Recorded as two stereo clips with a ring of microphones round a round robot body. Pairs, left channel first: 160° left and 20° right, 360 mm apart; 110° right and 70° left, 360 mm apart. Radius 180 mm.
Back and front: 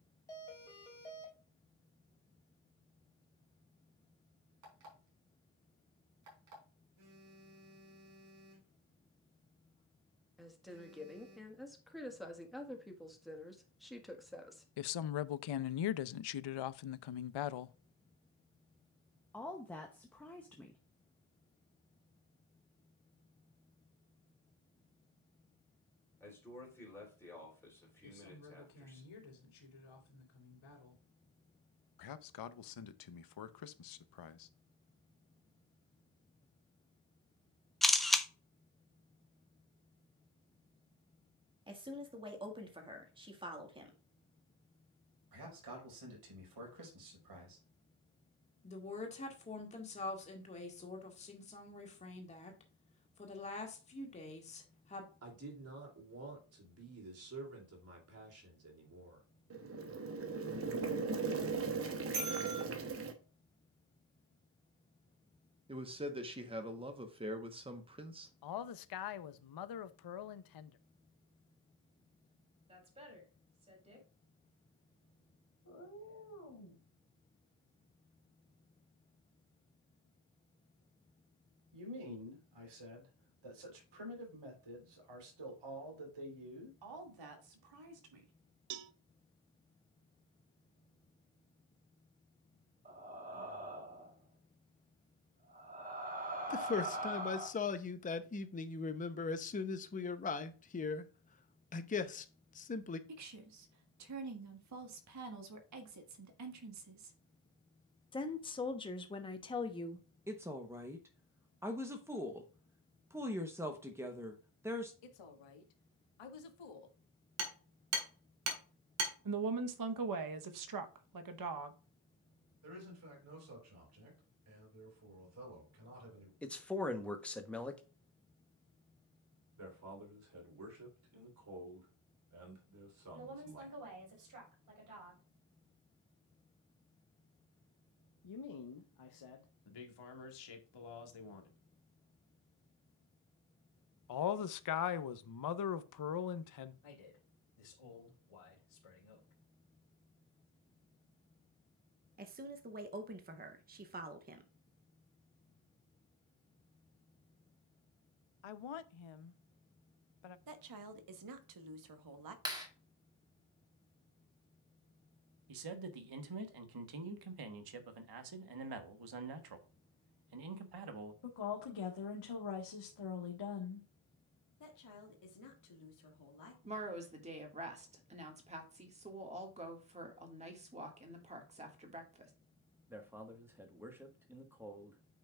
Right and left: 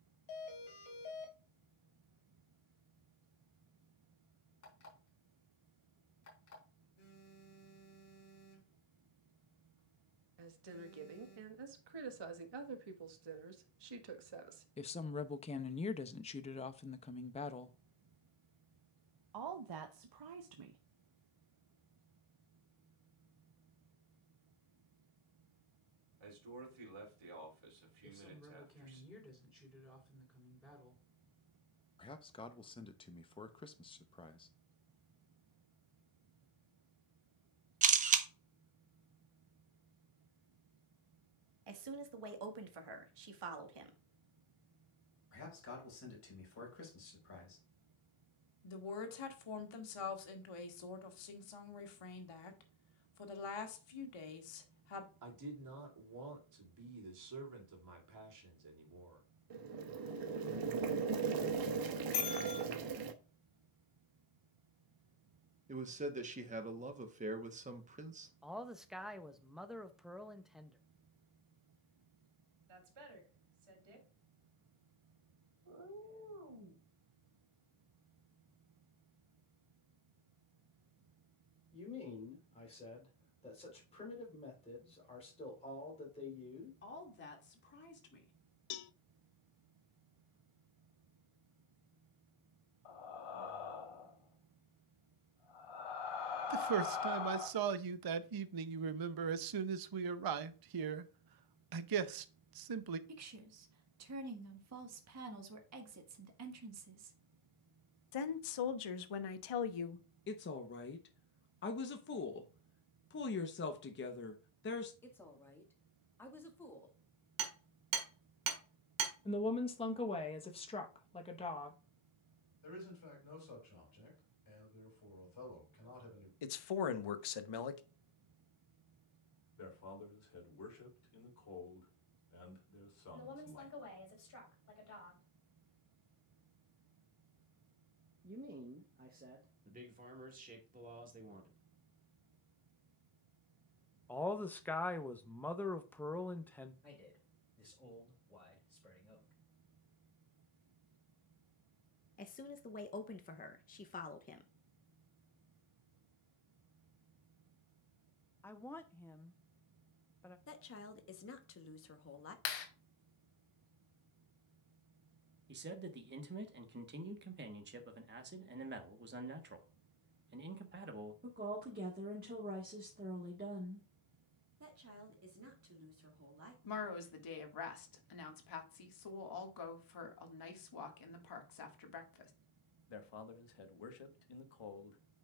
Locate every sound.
0.3 s a doorbell: 120° right, 2.5 m
4.6 s an alarm clock: 60° right, 4 m
7.0 s a phone buzzing: 50° right, 4 m
10.4 s a woman speaking: 65° left, 1.4 m
14.8 s a woman speaking: 175° left, 0.5 m
19.3 s a woman speaking: 70° left, 0.7 m
26.2 s a man speaking: 75° left, 3 m
28.0 s a woman speaking: 165° left, 3.5 m
32.0 s a man speaking: 175° left, 0.8 m
37.8 s a camera shutter: 70° left, 0.5 m
41.7 s a woman speaking: 55° left, 1.7 m
45.3 s a man speaking: 55° right, 5 m
48.6 s a woman speaking: 130° right, 1.9 m
55.2 s a man speaking: 30° left, 2.5 m
59.5 s boiling: 35° left, 0.9 m
62.1 s a bell: 85° right, 4.5 m
65.7 s a man speaking: 30° left, 0.9 m
68.4 s a man speaking: 155° left, 0.7 m
72.7 s a woman speaking: 50° left, 3 m
75.7 s a cat meowing: 110° left, 1.9 m
81.7 s a man speaking: 40° right, 3.5 m
86.8 s a woman speaking: 50° right, 2.5 m
88.7 s a cowbell: 70° right, 0.5 m
92.8 s breathing: 90° right, 1.4 m
96.5 s a man speaking: 90° left, 0.7 m
103.1 s a woman speaking: 20° left, 1.6 m
108.1 s a woman speaking: 125° right, 1.0 m
110.3 s a woman speaking: 100° right, 0.8 m
115.0 s a woman speaking: 165° left, 1.7 m
117.4 s hammering: 30° left, 1.8 m
119.2 s a woman speaking: 40° right, 1.0 m
122.6 s a man speaking: 70° right, 5.5 m
126.4 s a man speaking: 115° right, 1.0 m
129.6 s a man speaking: 65° right, 3.5 m
133.1 s a woman speaking: 65° right, 5 m
138.2 s a man speaking: 130° left, 0.9 m
139.7 s a man speaking: 135° left, 1.9 m
144.1 s a man speaking: 165° left, 0.7 m
146.8 s a man speaking: 160° left, 2.5 m
152.2 s a woman speaking: 65° right, 0.7 m
158.4 s a woman speaking: 165° left, 0.8 m
160.5 s a woman speaking: 60° right, 1.1 m
162.4 s a clap: 100° right, 1.6 m
165.5 s a man speaking: 5° left, 1.3 m
171.2 s a woman speaking: 135° left, 1.6 m
174.6 s a woman speaking: 115° left, 1.8 m
176.6 s a woman speaking: 95° right, 1.7 m
182.9 s a man speaking: 105° right, 1.4 m